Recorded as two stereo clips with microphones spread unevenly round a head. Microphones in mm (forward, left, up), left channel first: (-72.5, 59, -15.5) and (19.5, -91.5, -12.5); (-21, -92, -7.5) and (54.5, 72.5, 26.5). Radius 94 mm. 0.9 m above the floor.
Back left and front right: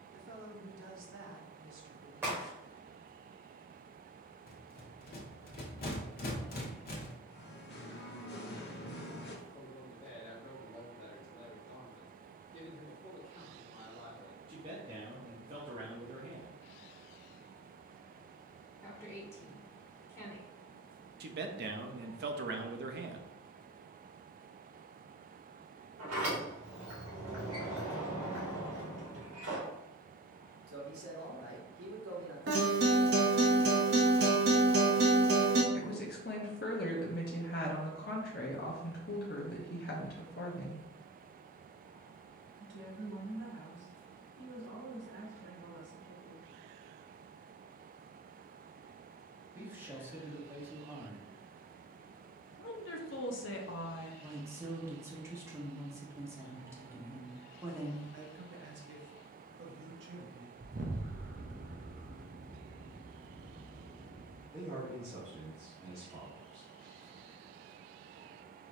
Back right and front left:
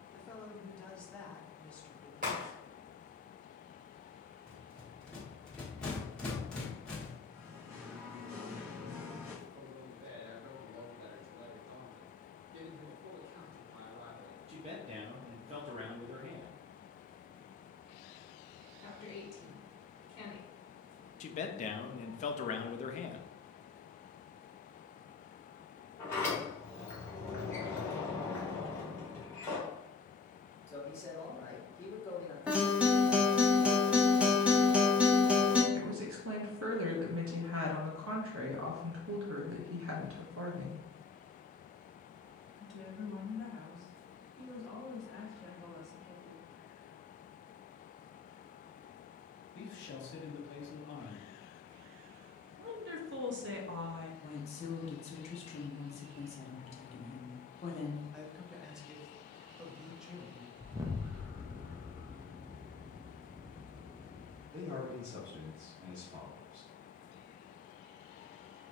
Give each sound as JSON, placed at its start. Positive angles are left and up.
{"t": 0.1, "sound": "a woman speaking", "azimuth_deg": -35, "distance_m": 1.1}
{"t": 2.2, "sound": "a crack", "azimuth_deg": 20, "distance_m": 2.0}
{"t": 4.5, "sound": "a rattle", "azimuth_deg": 160, "distance_m": 1.2}
{"t": 7.3, "sound": "singing", "azimuth_deg": 130, "distance_m": 1.0}
{"t": 9.4, "sound": "a man speaking", "azimuth_deg": 50, "distance_m": 1.3}
{"t": 14.5, "sound": "a man speaking", "azimuth_deg": 5, "distance_m": 0.8}
{"t": 18.8, "sound": "a woman speaking", "azimuth_deg": -165, "distance_m": 1.5}
{"t": 21.2, "sound": "a man speaking", "azimuth_deg": -80, "distance_m": 0.6}
{"t": 26.0, "sound": "a sliding door", "azimuth_deg": -40, "distance_m": 1.9}
{"t": 30.7, "sound": "a man speaking", "azimuth_deg": -40, "distance_m": 1.7}
{"t": 32.5, "sound": "a guitar", "azimuth_deg": -20, "distance_m": 0.8}
{"t": 35.7, "sound": "a woman speaking", "azimuth_deg": 80, "distance_m": 0.8}
{"t": 42.6, "sound": "a woman speaking", "azimuth_deg": -30, "distance_m": 1.9}
{"t": 49.5, "sound": "a man speaking", "azimuth_deg": -135, "distance_m": 1.2}
{"t": 52.6, "sound": "a woman speaking", "azimuth_deg": 100, "distance_m": 0.8}
{"t": 54.2, "sound": "a woman speaking", "azimuth_deg": -130, "distance_m": 0.9}
{"t": 58.1, "sound": "a man speaking", "azimuth_deg": -25, "distance_m": 0.7}
{"t": 60.6, "sound": "an explosion", "azimuth_deg": -10, "distance_m": 0.6}
{"t": 64.5, "sound": "a man speaking", "azimuth_deg": 20, "distance_m": 1.4}